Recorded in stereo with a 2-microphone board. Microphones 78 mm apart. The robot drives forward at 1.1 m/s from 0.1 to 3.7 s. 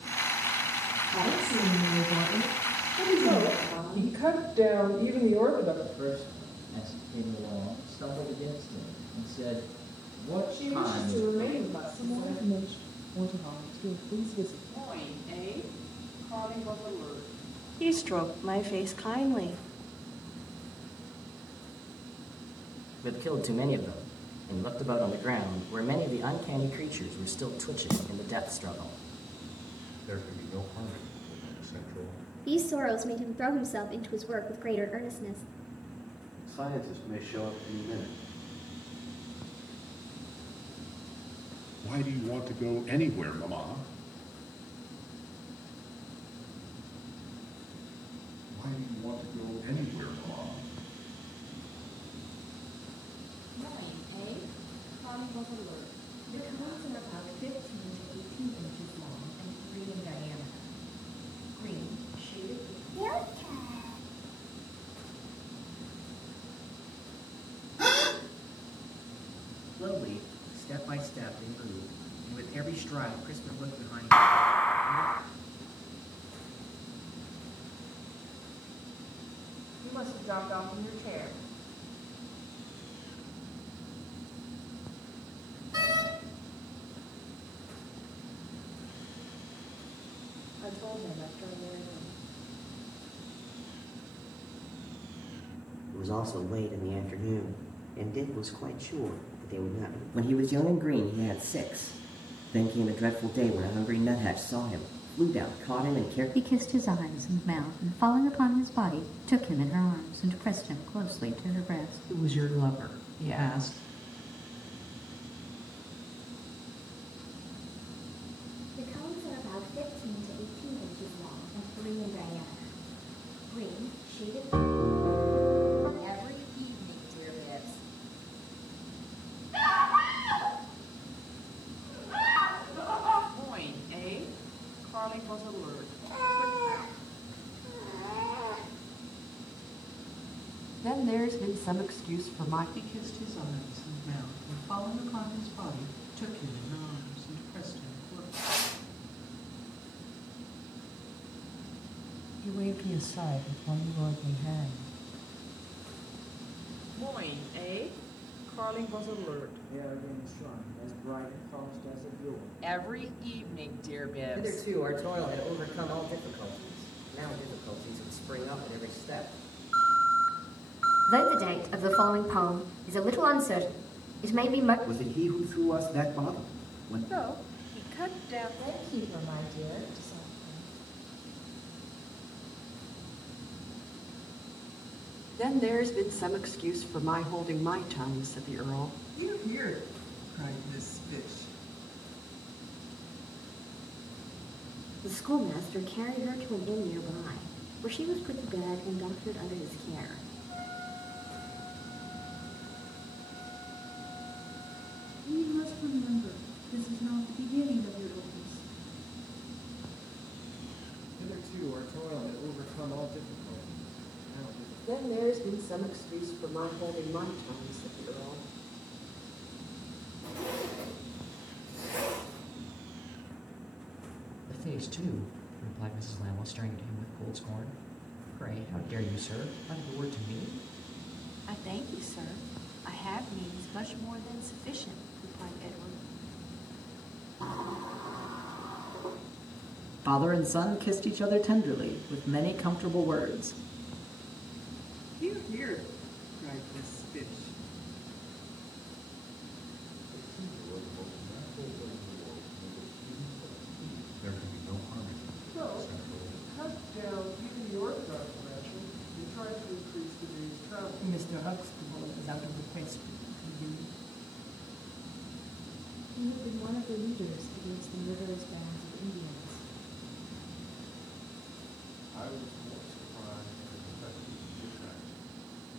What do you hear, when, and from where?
1.1 s a woman speaking: 30° right (ahead or behind), 6 m; by 4.2 s 20° right (ahead or behind), 8.5 m
3.2 s a woman speaking: 50° right (ahead or behind), 5 m; by 5.7 s 45° right (ahead or behind), 5 m
5.8 s a man speaking: 55° right (ahead or behind), 3 m
10.5 s a woman speaking: 40° right (ahead or behind), 4 m
12.0 s a woman speaking: 70° right (ahead or behind), 6.5 m
14.7 s a woman speaking: 15° right (ahead or behind), 6.5 m
17.8 s a woman speaking: 5° left (ahead or behind), 1.4 m
23.0 s a man speaking: 35° right (ahead or behind), 1.4 m
27.9 s a snare drum: 35° left (ahead or behind), 1.1 m
30.1 s a man speaking: 40° right (ahead or behind), 3.5 m
32.5 s a woman speaking: centre (ahead or behind), 2.5 m
36.5 s a man speaking: 15° right (ahead or behind), 8 m
41.8 s a man speaking: 25° left (ahead or behind), 3 m
48.5 s a man speaking: 55° right (ahead or behind), 2.5 m
53.6 s a woman speaking: 65° right (ahead or behind), 4 m
56.3 s a woman speaking: 15° left (ahead or behind), 3 m
63.0 s a child speaking: 25° right (ahead or behind), 1.3 m
67.8 s a gasp: 15° left (ahead or behind), 0.9 m
69.8 s a man speaking: 20° left (ahead or behind), 2 m
74.1 s a gunshot: 20° left (ahead or behind), 1.6 m
79.8 s a woman speaking: 50° right (ahead or behind), 7.5 m
85.7 s a door slam: 55° right (ahead or behind), 2.5 m
90.6 s a woman speaking: 5° right (ahead or behind), 6 m
95.9 s a man speaking: 10° right (ahead or behind), 4.5 m
100.1 s a man speaking: 20° right (ahead or behind), 1.6 m
106.3 s a woman speaking: 25° right (ahead or behind), 1.0 m
112.1 s a woman speaking: 15° left (ahead or behind), 1.3 m
118.7 s a woman speaking: 15° left (ahead or behind), 9.5 m
124.5 s a piano: 35° right (ahead or behind), 4 m
126.0 s a woman speaking: 50° right (ahead or behind), 2.5 m
129.5 s a scream: 15° right (ahead or behind), 1.8 m
133.3 s a woman speaking: 20° right (ahead or behind), 2.5 m
136.0 s a cat meowing: 45° right (ahead or behind), 5 m
140.8 s a woman speaking: 20° left (ahead or behind), 1.5 m
142.8 s a woman speaking: 15° left (ahead or behind), 5.5 m
148.3 s tearing paper: 5° left (ahead or behind), 7.5 m
152.4 s a woman speaking: 20° left (ahead or behind), 1.2 m
156.9 s a woman speaking: 30° right (ahead or behind), 2.0 m
159.7 s a man speaking: 70° right (ahead or behind), 4.5 m
162.6 s a woman speaking: centre (ahead or behind), 1.0 m
164.3 s a man speaking: 40° right (ahead or behind), 3.5 m
169.7 s an alarm: 15° left (ahead or behind), 4 m
171.1 s a woman speaking: 30° right (ahead or behind), 1.7 m
174.9 s a man speaking: 20° right (ahead or behind), 2 m
177.1 s a woman speaking: centre (ahead or behind), 1.3 m
178.6 s a woman speaking: 50° right (ahead or behind), 6.5 m
185.4 s a woman speaking: 15° left (ahead or behind), 1.3 m
189.2 s a woman speaking: 50° right (ahead or behind), 2.5 m
195.0 s a woman speaking: centre (ahead or behind), 2.5 m
200.4 s a trumpet: 45° right (ahead or behind), 8 m
205.2 s a woman speaking: 20° right (ahead or behind), 2 m
211.2 s a man speaking: 50° right (ahead or behind), 2 m
214.9 s a woman speaking: 35° right (ahead or behind), 7 m
220.2 s a zipper: 25° right (ahead or behind), 8.5 m
224.5 s a man speaking: 15° left (ahead or behind), 1.7 m
231.5 s a woman speaking: 10° right (ahead or behind), 1.4 m
237.4 s a sliding door: 70° right (ahead or behind), 5 m
240.1 s a man speaking: 30° right (ahead or behind), 1.7 m
245.2 s a woman speaking: 25° left (ahead or behind), 3.5 m
250.1 s a man speaking: 35° right (ahead or behind), 3.5 m
254.2 s a man speaking: 45° right (ahead or behind), 3.5 m
255.5 s a woman speaking: 10° left (ahead or behind), 7.5 m
261.0 s a woman speaking: 40° right (ahead or behind), 2.0 m
266.2 s a woman speaking: 70° right (ahead or behind), 3.5 m
272.1 s a man speaking: 10° left (ahead or behind), 8 m